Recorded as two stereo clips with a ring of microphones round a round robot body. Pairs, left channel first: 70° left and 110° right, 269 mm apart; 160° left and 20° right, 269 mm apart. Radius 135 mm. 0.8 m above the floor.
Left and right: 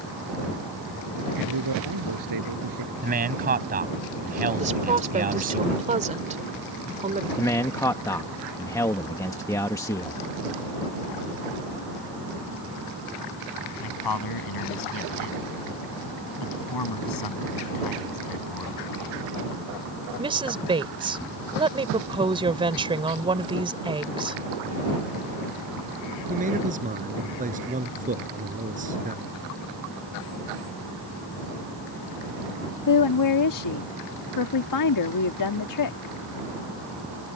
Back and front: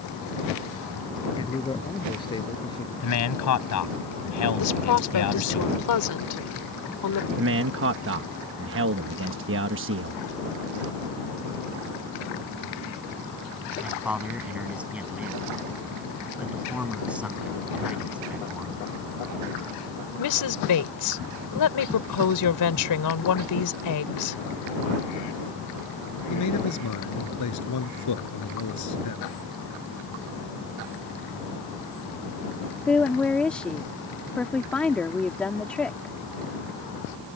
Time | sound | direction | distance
1.4 | a man speaking | 130° right | ?
3.0 | a man speaking | 175° right | ?
4.6 | a woman speaking | straight behind | ?
7.4 | a man speaking | 10° right | ?
13.8 | a man speaking | 65° left | ?
20.2 | a woman speaking | 175° left | ?
26.3 | a man speaking | 175° right | ?
32.9 | a woman speaking | 70° left | ?